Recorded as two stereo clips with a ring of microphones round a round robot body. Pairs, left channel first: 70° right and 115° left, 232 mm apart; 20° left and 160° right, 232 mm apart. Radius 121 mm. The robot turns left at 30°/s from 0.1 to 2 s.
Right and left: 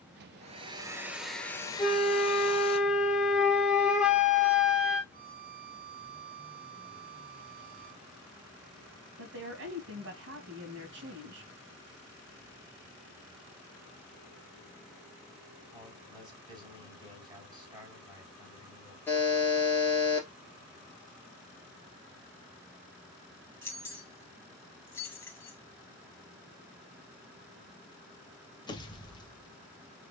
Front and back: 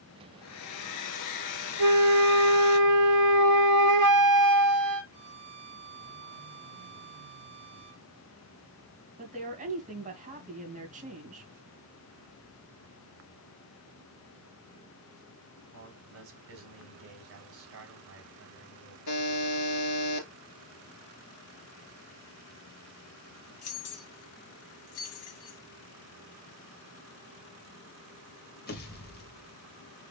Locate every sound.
0.4 s a hair dryer: 50° left, 0.9 m; by 2.8 s straight ahead, 0.9 m
1.8 s a flute: 155° right, 1.4 m; by 5.0 s 160° right, 1.4 m
5.1 s a violin: 165° left, 2.5 m
9.2 s a woman speaking: 145° left, 2.5 m
15.7 s a man speaking: 175° right, 3.5 m
19.1 s a buzzer: 15° left, 1.9 m
23.6 s keys jangling: 10° left, 2 m
28.7 s a pop: 5° right, 1.5 m